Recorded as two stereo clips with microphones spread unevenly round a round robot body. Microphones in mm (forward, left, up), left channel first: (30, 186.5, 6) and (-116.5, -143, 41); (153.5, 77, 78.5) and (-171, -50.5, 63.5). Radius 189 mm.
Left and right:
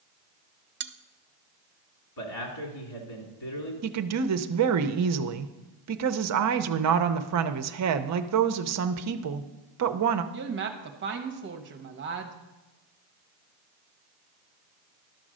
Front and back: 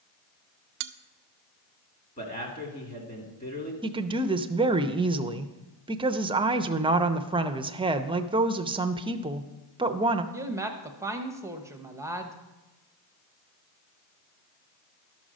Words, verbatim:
He could do this very easily, because his eyes were not on the front of his head like those of some people, but one. You'll map the final soldier, my lad.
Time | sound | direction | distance
0.8 | a bell | 175° right | 0.6 m
2.2 | a man speaking | 85° left | 2.5 m
3.8 | a woman speaking | 95° right | 0.6 m
10.3 | a woman speaking | 95° right | 1.0 m